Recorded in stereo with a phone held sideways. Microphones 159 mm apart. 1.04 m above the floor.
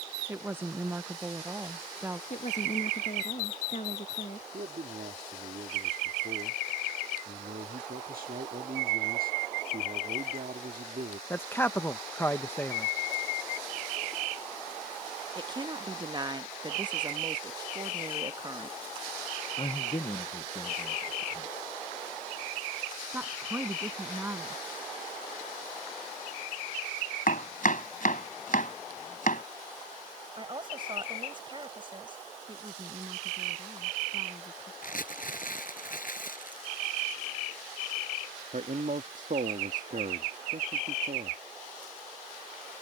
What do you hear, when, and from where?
0.3 s a woman speaking: 15° right (ahead or behind)
2.3 s a woman speaking: 50° left (ahead or behind)
4.5 s a man speaking: 75° right (ahead or behind)
11.3 s a man speaking: 15° left (ahead or behind)
15.3 s a woman speaking: 30° right (ahead or behind)
19.6 s a man speaking: 35° left (ahead or behind)
23.1 s a woman speaking: 10° right (ahead or behind)
27.3 s chopping: 65° left (ahead or behind)
30.4 s a woman speaking: 35° right (ahead or behind)
32.5 s a woman speaking: 35° right (ahead or behind)
34.8 s crumpling: 70° left (ahead or behind)
38.5 s a man speaking: 60° right (ahead or behind)